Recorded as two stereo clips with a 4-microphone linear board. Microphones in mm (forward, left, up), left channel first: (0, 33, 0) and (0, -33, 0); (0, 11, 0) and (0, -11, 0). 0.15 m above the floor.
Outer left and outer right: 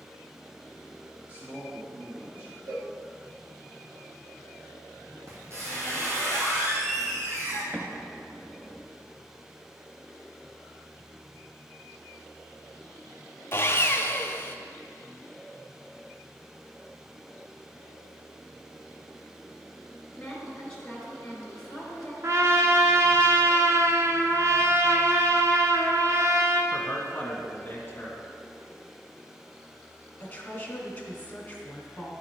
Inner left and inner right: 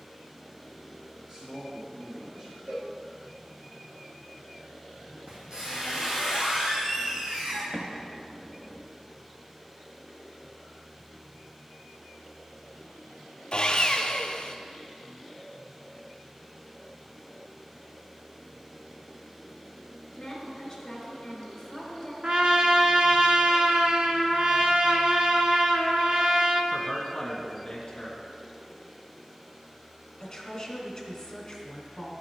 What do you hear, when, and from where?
1.3 s a man speaking: 35° right (ahead or behind), 1.5 m
2.7 s a cowbell: 55° right (ahead or behind), 2.0 m
5.3 s a squeak: 40° right (ahead or behind), 2 m
7.7 s an explosion: 20° right (ahead or behind), 1.0 m
13.5 s sawing: 40° left (ahead or behind), 0.5 m
20.1 s a woman speaking: 10° left (ahead or behind), 2.5 m
22.2 s a trumpet: 50° right (ahead or behind), 0.8 m
26.7 s a man speaking: 25° left (ahead or behind), 1.7 m
30.2 s a woman speaking: 25° left (ahead or behind), 1.2 m